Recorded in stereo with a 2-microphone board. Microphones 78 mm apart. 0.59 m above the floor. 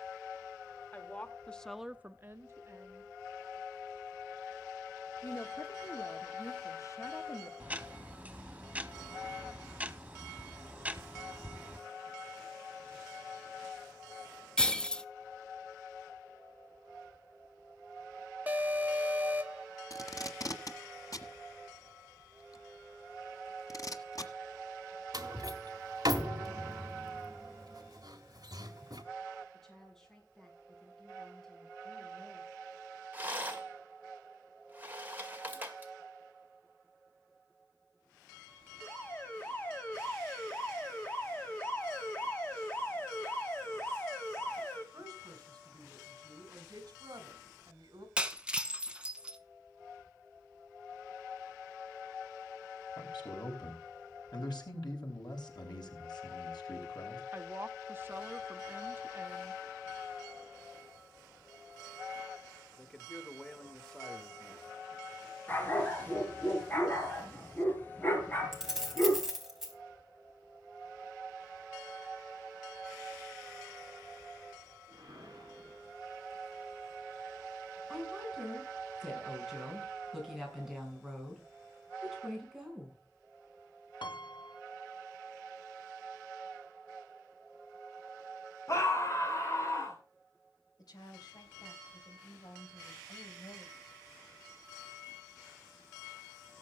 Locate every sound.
0.9 s a woman speaking: 20° left (ahead or behind), 1.6 m; by 3.1 s 30° right (ahead or behind), 1.9 m
5.2 s a woman speaking: 45° left (ahead or behind), 1.4 m
7.6 s ticking: 20° right (ahead or behind), 1.0 m
14.6 s breaking glass: 10° left (ahead or behind), 0.7 m
18.5 s an alarm: 25° right (ahead or behind), 1.0 m
19.9 s tape being pulled: 50° left (ahead or behind), 1.3 m
25.1 s a door slam: 55° right (ahead or behind), 1.7 m
29.5 s a woman speaking: 5° left (ahead or behind), 6.5 m
33.1 s a rattle: 25° right (ahead or behind), 2 m
38.8 s an alarm: 25° left (ahead or behind), 1.9 m
44.9 s a woman speaking: 60° right (ahead or behind), 3.5 m
48.2 s breaking glass: 15° right (ahead or behind), 1.1 m
53.0 s a man speaking: 65° left (ahead or behind), 5 m
57.3 s a woman speaking: 30° right (ahead or behind), 0.7 m
62.8 s a man speaking: 10° left (ahead or behind), 1.4 m
65.5 s a dog barking: 25° left (ahead or behind), 4 m
68.5 s keys jangling: 5° right (ahead or behind), 3 m
74.9 s a whoosh: 55° right (ahead or behind), 5.5 m
77.9 s a woman speaking: 5° right (ahead or behind), 5 m
84.0 s a piano: 85° left, 0.7 m
88.7 s a scream: 40° left (ahead or behind), 2.5 m
90.8 s a woman speaking: 60° left (ahead or behind), 3 m